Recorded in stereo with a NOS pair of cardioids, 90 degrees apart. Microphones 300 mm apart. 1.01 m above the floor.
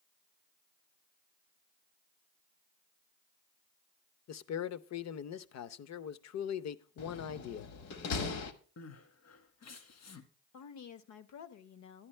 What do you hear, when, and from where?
4.3 s a man speaking: 60° left, 0.8 m
7.0 s a door slam: 65° left, 1.4 m
8.8 s crying: 65° left, 1.8 m
10.5 s a woman speaking: 70° left, 1.0 m